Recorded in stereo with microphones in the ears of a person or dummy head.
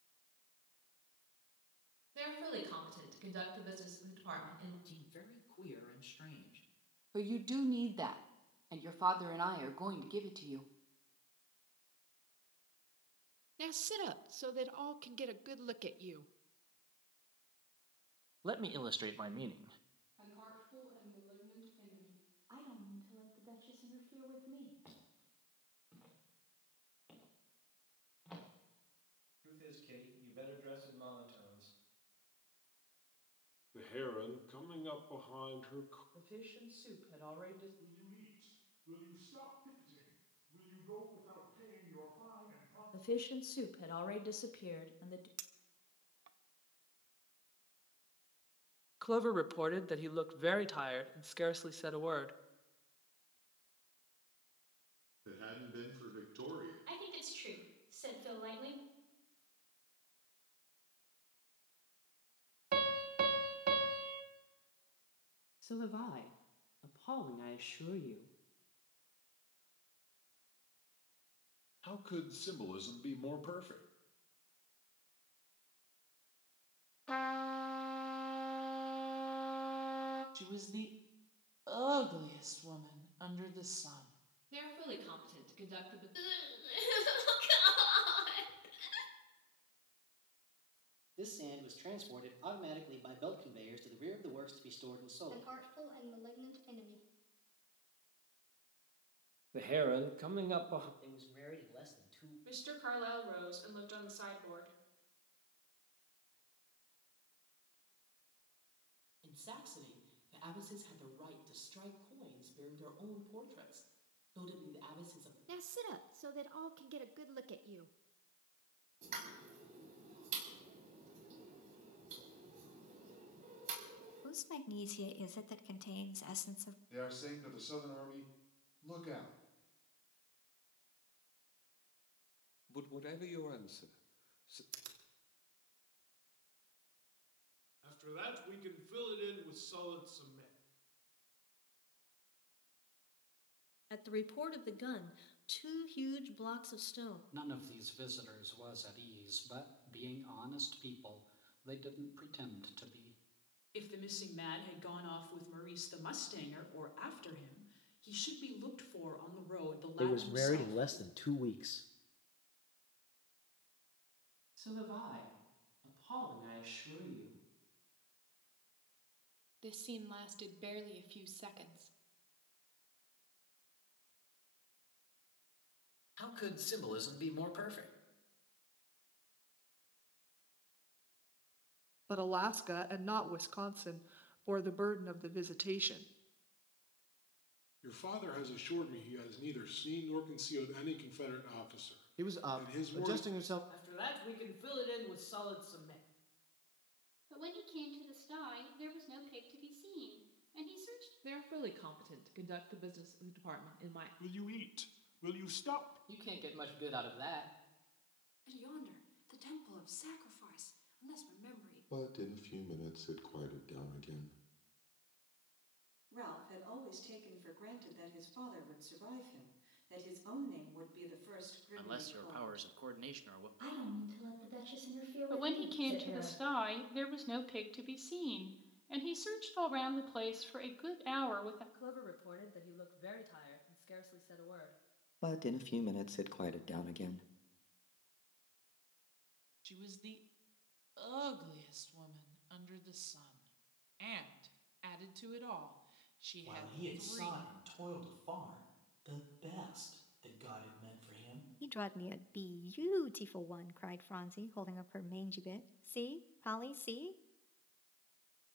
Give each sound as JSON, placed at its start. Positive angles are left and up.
{"t": 2.1, "sound": "a woman speaking", "side_deg": -60, "distance_m": 6.0}
{"t": 4.8, "sound": "a man speaking", "side_deg": 45, "distance_m": 3.5}
{"t": 7.1, "sound": "a woman speaking", "side_deg": -10, "distance_m": 1.3}
{"t": 13.6, "sound": "a woman speaking", "side_deg": -50, "distance_m": 0.6}
{"t": 18.4, "sound": "a man speaking", "side_deg": -15, "distance_m": 0.7}
{"t": 20.2, "sound": "a woman speaking", "side_deg": -20, "distance_m": 8.5}
{"t": 22.5, "sound": "a woman speaking", "side_deg": -10, "distance_m": 3.0}
{"t": 24.9, "sound": "footsteps", "side_deg": 0, "distance_m": 8.0}
{"t": 29.4, "sound": "a man speaking", "side_deg": -50, "distance_m": 6.5}
{"t": 33.7, "sound": "a man speaking", "side_deg": 0, "distance_m": 2.5}
{"t": 36.1, "sound": "a woman speaking", "side_deg": 0, "distance_m": 5.0}
{"t": 37.8, "sound": "a woman speaking", "side_deg": -50, "distance_m": 9.5}
{"t": 42.9, "sound": "a woman speaking", "side_deg": 60, "distance_m": 1.5}
{"t": 45.4, "sound": "a clink", "side_deg": -75, "distance_m": 0.9}
{"t": 49.0, "sound": "a woman speaking", "side_deg": -5, "distance_m": 0.7}
{"t": 55.2, "sound": "a man speaking", "side_deg": -60, "distance_m": 2.5}
{"t": 56.9, "sound": "a woman speaking", "side_deg": -45, "distance_m": 5.0}
{"t": 62.7, "sound": "a piano", "side_deg": -45, "distance_m": 1.6}
{"t": 65.6, "sound": "a woman speaking", "side_deg": 65, "distance_m": 0.9}
{"t": 71.8, "sound": "a man speaking", "side_deg": 40, "distance_m": 1.3}
{"t": 77.1, "sound": "a trumpet", "side_deg": 15, "distance_m": 1.9}
{"t": 80.3, "sound": "a woman speaking", "side_deg": -10, "distance_m": 1.2}
{"t": 84.5, "sound": "a woman speaking", "side_deg": -55, "distance_m": 8.5}
{"t": 86.2, "sound": "crying", "side_deg": 50, "distance_m": 5.0}
{"t": 91.2, "sound": "a man speaking", "side_deg": -30, "distance_m": 2.5}
{"t": 95.3, "sound": "a woman speaking", "side_deg": -30, "distance_m": 7.0}
{"t": 99.5, "sound": "a man speaking", "side_deg": -35, "distance_m": 1.1}
{"t": 101.0, "sound": "a man speaking", "side_deg": 10, "distance_m": 5.0}
{"t": 102.5, "sound": "a woman speaking", "side_deg": -75, "distance_m": 3.5}
{"t": 109.2, "sound": "a woman speaking", "side_deg": -40, "distance_m": 6.0}
{"t": 115.5, "sound": "a woman speaking", "side_deg": -55, "distance_m": 0.6}
{"t": 119.0, "sound": "a pop", "side_deg": -50, "distance_m": 5.0}
{"t": 124.2, "sound": "a woman speaking", "side_deg": 85, "distance_m": 1.1}
{"t": 126.9, "sound": "a man speaking", "side_deg": 10, "distance_m": 5.5}
{"t": 132.7, "sound": "a man speaking", "side_deg": 55, "distance_m": 1.1}
{"t": 134.7, "sound": "a finger snap", "side_deg": -75, "distance_m": 2.0}
{"t": 137.8, "sound": "a man speaking", "side_deg": -75, "distance_m": 3.0}
{"t": 143.9, "sound": "a woman speaking", "side_deg": 45, "distance_m": 1.2}
{"t": 147.3, "sound": "a man speaking", "side_deg": -25, "distance_m": 2.5}
{"t": 153.7, "sound": "a woman speaking", "side_deg": 80, "distance_m": 3.0}
{"t": 160.0, "sound": "a man speaking", "side_deg": 30, "distance_m": 0.6}
{"t": 164.6, "sound": "a woman speaking", "side_deg": -75, "distance_m": 8.5}
{"t": 169.6, "sound": "a woman speaking", "side_deg": -40, "distance_m": 2.0}
{"t": 176.2, "sound": "a man speaking", "side_deg": 75, "distance_m": 3.5}
{"t": 182.1, "sound": "a woman speaking", "side_deg": -20, "distance_m": 0.8}
{"t": 187.8, "sound": "a man speaking", "side_deg": 60, "distance_m": 1.7}
{"t": 192.2, "sound": "a man speaking", "side_deg": -25, "distance_m": 0.6}
{"t": 193.7, "sound": "a man speaking", "side_deg": 40, "distance_m": 3.0}
{"t": 197.3, "sound": "a woman speaking", "side_deg": -40, "distance_m": 9.0}
{"t": 201.2, "sound": "a woman speaking", "side_deg": -40, "distance_m": 0.8}
{"t": 204.2, "sound": "a woman speaking", "side_deg": 55, "distance_m": 1.9}
{"t": 206.1, "sound": "a man speaking", "side_deg": -10, "distance_m": 2.0}
{"t": 208.5, "sound": "a woman speaking", "side_deg": 65, "distance_m": 3.0}
{"t": 211.9, "sound": "a man speaking", "side_deg": 30, "distance_m": 3.5}
{"t": 216.1, "sound": "a woman speaking", "side_deg": -75, "distance_m": 9.0}
{"t": 221.8, "sound": "a man speaking", "side_deg": -85, "distance_m": 1.3}
{"t": 223.6, "sound": "a woman speaking", "side_deg": -80, "distance_m": 6.5}
{"t": 225.3, "sound": "a woman speaking", "side_deg": 10, "distance_m": 1.9}
{"t": 231.7, "sound": "a woman speaking", "side_deg": 80, "distance_m": 1.4}
{"t": 235.2, "sound": "a man speaking", "side_deg": 50, "distance_m": 1.1}
{"t": 239.7, "sound": "a woman speaking", "side_deg": -65, "distance_m": 1.6}
{"t": 246.4, "sound": "a man speaking", "side_deg": -25, "distance_m": 4.5}
{"t": 251.6, "sound": "a woman speaking", "side_deg": 5, "distance_m": 0.6}